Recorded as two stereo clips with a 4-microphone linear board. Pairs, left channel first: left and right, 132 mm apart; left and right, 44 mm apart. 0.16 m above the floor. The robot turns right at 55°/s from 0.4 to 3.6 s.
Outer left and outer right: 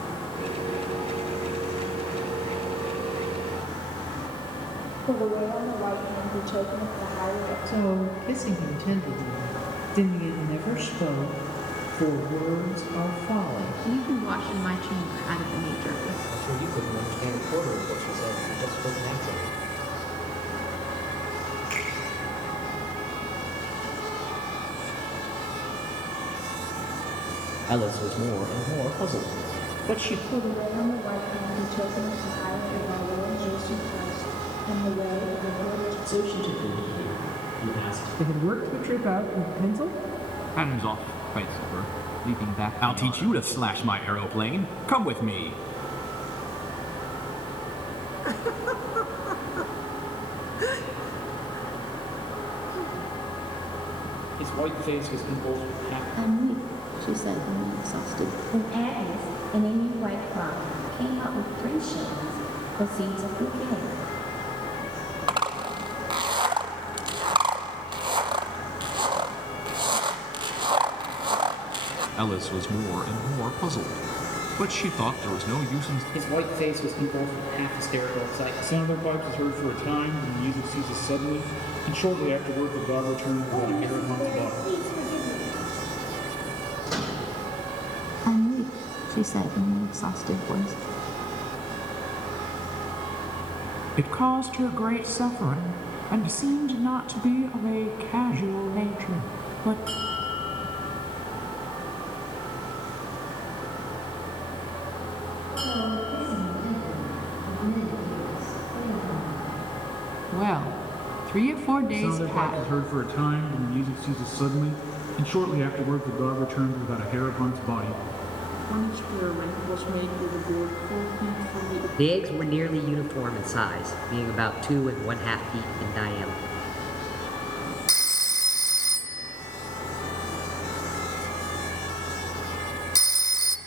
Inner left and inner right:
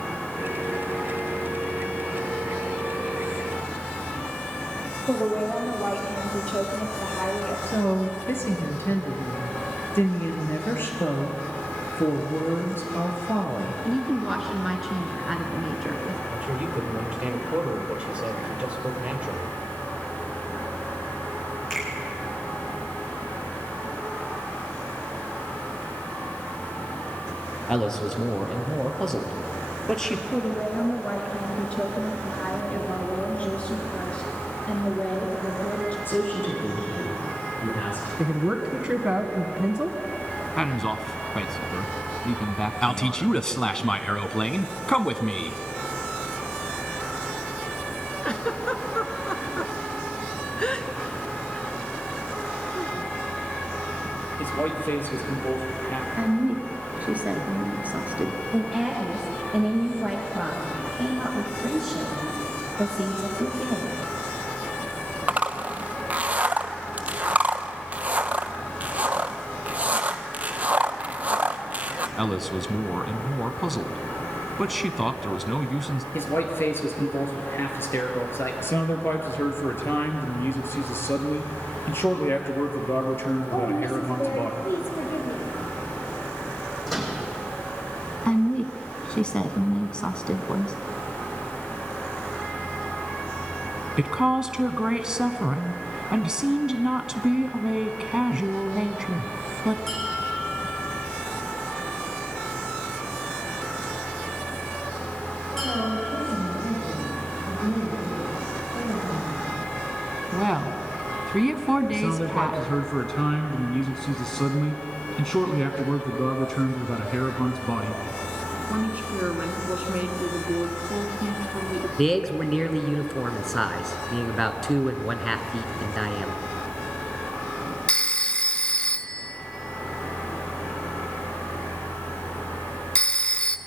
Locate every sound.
5.1 s a woman speaking: 30° left (ahead or behind), 4 m
7.7 s a woman speaking: 65° left (ahead or behind), 3.5 m
9.9 s a woman speaking: 60° left (ahead or behind), 3.5 m
13.8 s a woman speaking: centre (ahead or behind), 1.6 m
16.3 s a man speaking: 25° right (ahead or behind), 3.5 m
21.7 s a finger snap: 15° left (ahead or behind), 7.5 m
27.7 s a man speaking: 15° left (ahead or behind), 3 m
30.3 s a woman speaking: 30° left (ahead or behind), 2.5 m
36.0 s a man speaking: 55° left (ahead or behind), 9.5 m
38.2 s a woman speaking: 20° right (ahead or behind), 1.5 m
40.6 s a man speaking: 10° left (ahead or behind), 1.1 m
42.8 s a man speaking: 15° left (ahead or behind), 1.1 m
48.2 s a giggle: 25° left (ahead or behind), 1.2 m
54.4 s a man speaking: 55° left (ahead or behind), 3.5 m
56.2 s a woman speaking: 35° right (ahead or behind), 2.5 m
58.5 s a woman speaking: 10° left (ahead or behind), 9 m
65.3 s a zipper: 35° right (ahead or behind), 1.2 m
72.2 s a man speaking: centre (ahead or behind), 1.1 m
76.1 s a man speaking: 65° left (ahead or behind), 3.5 m
78.6 s a man speaking: 65° left (ahead or behind), 2.5 m
83.5 s a woman speaking: 70° left (ahead or behind), 4 m
86.9 s a microwave: 5° left (ahead or behind), 7.5 m
88.2 s a woman speaking: 25° left (ahead or behind), 1.3 m
94.0 s a woman speaking: 15° right (ahead or behind), 1.1 m
99.9 s a bell: 10° left (ahead or behind), 5 m
105.6 s a woman speaking: 75° left (ahead or behind), 9 m
110.3 s a woman speaking: centre (ahead or behind), 1.3 m
111.9 s a man speaking: 15° left (ahead or behind), 1.7 m
118.7 s a woman speaking: 35° right (ahead or behind), 2 m
122.0 s a man speaking: 5° left (ahead or behind), 1.6 m
127.9 s a phone ringing: 30° left (ahead or behind), 0.7 m